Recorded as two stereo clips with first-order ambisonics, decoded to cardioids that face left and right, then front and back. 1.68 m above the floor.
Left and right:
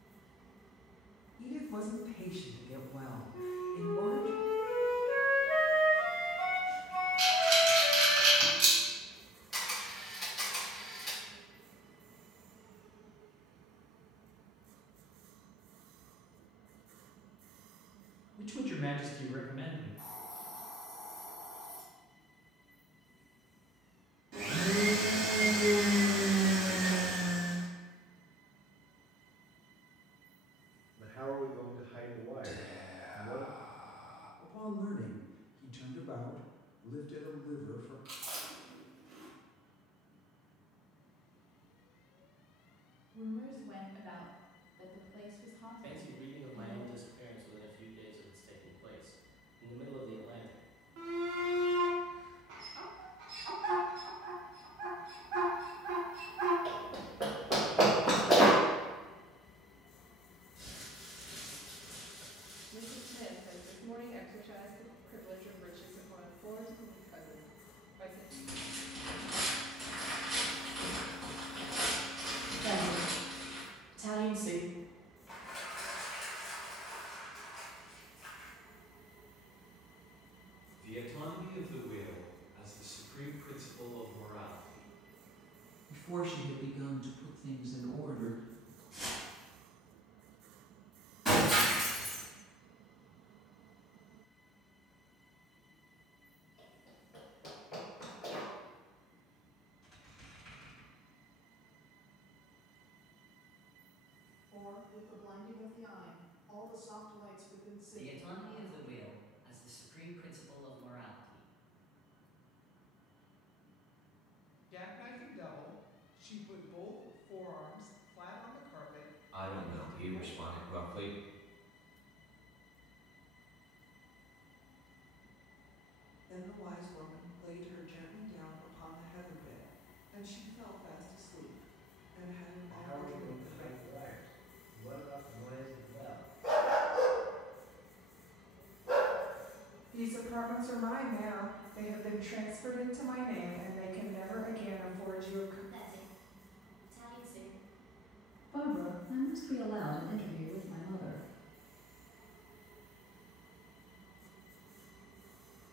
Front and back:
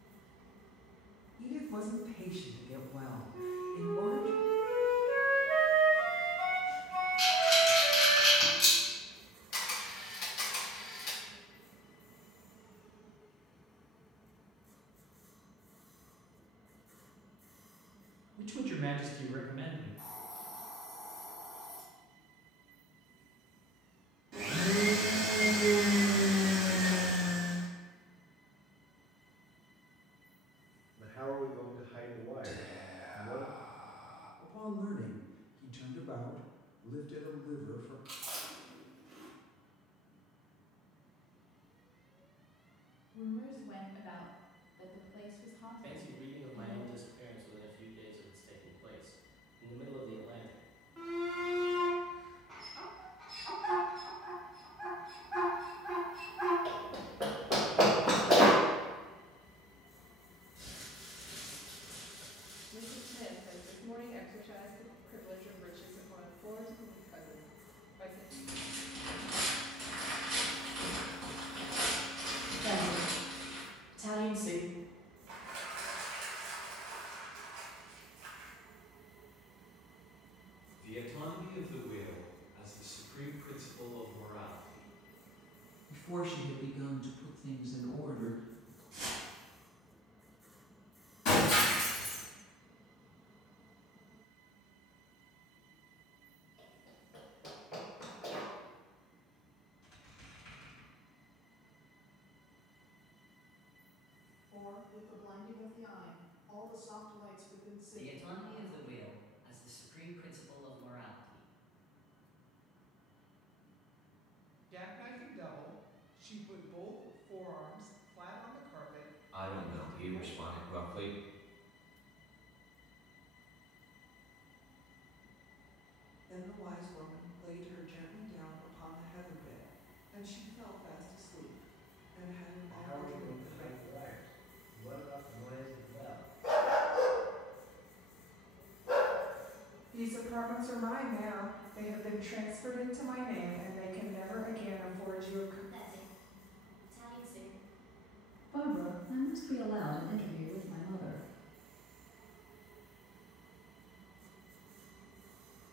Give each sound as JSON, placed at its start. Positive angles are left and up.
{"t": 1.4, "sound": "a woman speaking", "azimuth_deg": 25, "distance_m": 0.6}
{"t": 3.3, "sound": "a flute", "azimuth_deg": 155, "distance_m": 0.6}
{"t": 7.2, "sound": "breathing", "azimuth_deg": -70, "distance_m": 0.6}
{"t": 9.5, "sound": "a camera shutter", "azimuth_deg": -5, "distance_m": 0.7}
{"t": 18.4, "sound": "a man speaking", "azimuth_deg": 175, "distance_m": 0.5}
{"t": 20.0, "sound": "a hiss", "azimuth_deg": 50, "distance_m": 1.1}
{"t": 24.3, "sound": "a blender", "azimuth_deg": -125, "distance_m": 0.7}
{"t": 31.0, "sound": "a man speaking", "azimuth_deg": -115, "distance_m": 0.8}
{"t": 32.4, "sound": "whispering", "azimuth_deg": 75, "distance_m": 0.8}
{"t": 34.4, "sound": "a woman speaking", "azimuth_deg": 40, "distance_m": 0.7}
{"t": 38.0, "sound": "chewing", "azimuth_deg": -120, "distance_m": 0.7}
{"t": 43.1, "sound": "a woman speaking", "azimuth_deg": -30, "distance_m": 0.7}
{"t": 45.8, "sound": "a man speaking", "azimuth_deg": -125, "distance_m": 0.7}
{"t": 51.0, "sound": "a shout", "azimuth_deg": -95, "distance_m": 0.7}
{"t": 56.6, "sound": "running footsteps", "azimuth_deg": -135, "distance_m": 1.9}
{"t": 60.5, "sound": "crumpling", "azimuth_deg": 20, "distance_m": 1.6}
{"t": 62.7, "sound": "a woman speaking", "azimuth_deg": -55, "distance_m": 0.7}
{"t": 68.3, "sound": "tearing paper", "azimuth_deg": -155, "distance_m": 1.2}
{"t": 72.6, "sound": "a woman speaking", "azimuth_deg": -85, "distance_m": 1.1}
{"t": 75.3, "sound": "crushing", "azimuth_deg": 165, "distance_m": 0.6}
{"t": 80.8, "sound": "a man speaking", "azimuth_deg": 0, "distance_m": 1.2}
{"t": 85.9, "sound": "a woman speaking", "azimuth_deg": -55, "distance_m": 1.1}
{"t": 88.9, "sound": "a whoosh", "azimuth_deg": -175, "distance_m": 1.0}
{"t": 91.2, "sound": "breaking glass", "azimuth_deg": 0, "distance_m": 1.5}
{"t": 96.6, "sound": "running footsteps", "azimuth_deg": 80, "distance_m": 1.9}
{"t": 99.8, "sound": "a squeak", "azimuth_deg": 5, "distance_m": 1.3}
{"t": 104.5, "sound": "a woman speaking", "azimuth_deg": 0, "distance_m": 1.4}
{"t": 107.9, "sound": "a man speaking", "azimuth_deg": -5, "distance_m": 1.3}
{"t": 114.7, "sound": "a woman speaking", "azimuth_deg": 130, "distance_m": 0.5}
{"t": 119.3, "sound": "a man speaking", "azimuth_deg": -85, "distance_m": 1.5}
{"t": 126.3, "sound": "a woman speaking", "azimuth_deg": 75, "distance_m": 0.8}
{"t": 132.7, "sound": "a man speaking", "azimuth_deg": -80, "distance_m": 1.3}
{"t": 136.4, "sound": "a dog barking", "azimuth_deg": -25, "distance_m": 1.1}
{"t": 139.9, "sound": "a woman speaking", "azimuth_deg": -125, "distance_m": 0.7}
{"t": 145.7, "sound": "a woman speaking", "azimuth_deg": -120, "distance_m": 0.7}
{"t": 148.5, "sound": "a woman speaking", "azimuth_deg": 20, "distance_m": 1.0}